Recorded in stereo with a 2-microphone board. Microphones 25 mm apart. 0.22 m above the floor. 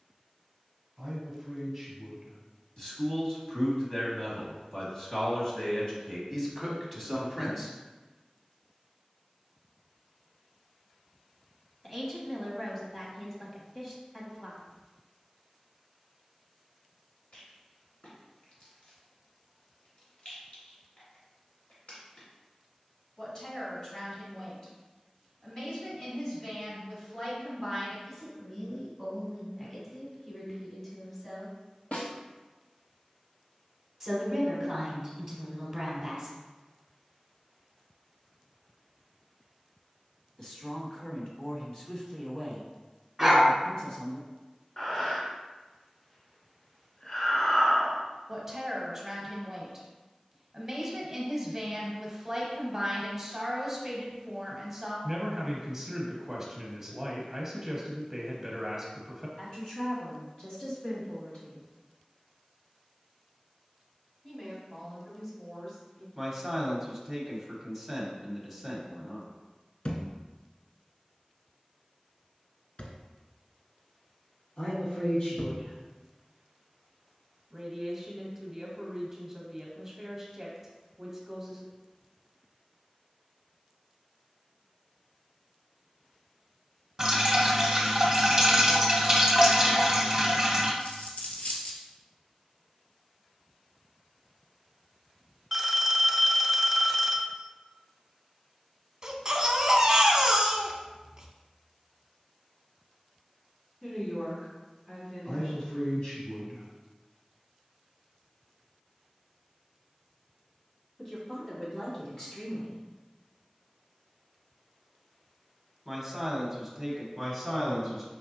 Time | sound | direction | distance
1.0 | a man speaking | 5° right (ahead or behind) | 1.9 m
2.8 | a man speaking | 30° left (ahead or behind) | 1.4 m
6.3 | a man speaking | 10° left (ahead or behind) | 1.3 m
11.8 | a woman speaking | 15° left (ahead or behind) | 1.0 m
17.3 | a rattle | 55° left (ahead or behind) | 1.8 m
23.2 | a woman speaking | 30° left (ahead or behind) | 1.8 m
28.1 | a woman speaking | 10° left (ahead or behind) | 1.6 m
31.9 | a snare drum | 75° left (ahead or behind) | 1.2 m
34.0 | a woman speaking | 5° right (ahead or behind) | 1.2 m
40.4 | a man speaking | 30° left (ahead or behind) | 1.3 m
43.2 | a dog barking | centre (ahead or behind) | 1.1 m
44.8 | breathing | 25° left (ahead or behind) | 1.0 m
48.3 | a woman speaking | 15° right (ahead or behind) | 1.0 m
55.0 | a man speaking | 20° right (ahead or behind) | 0.9 m
59.4 | a woman speaking | 30° left (ahead or behind) | 1.7 m
64.2 | a woman speaking | 20° left (ahead or behind) | 1.5 m
66.2 | a man speaking | centre (ahead or behind) | 1.0 m
69.8 | a thud | 50° left (ahead or behind) | 0.6 m
74.6 | a man speaking | 50° left (ahead or behind) | 1.5 m
77.5 | a woman speaking | 10° right (ahead or behind) | 1.0 m
87.0 | dripping | 15° right (ahead or behind) | 1.0 m
90.8 | a dropped coin | 75° left (ahead or behind) | 1.0 m
95.5 | a phone ringing | 5° right (ahead or behind) | 0.5 m
99.0 | a baby crying | 25° right (ahead or behind) | 0.5 m
103.8 | a woman speaking | 30° left (ahead or behind) | 1.9 m
105.2 | a man speaking | 40° left (ahead or behind) | 1.6 m
111.0 | a woman speaking | 20° left (ahead or behind) | 1.6 m
115.8 | a man speaking | 5° right (ahead or behind) | 1.0 m
117.2 | a man speaking | 10° left (ahead or behind) | 1.3 m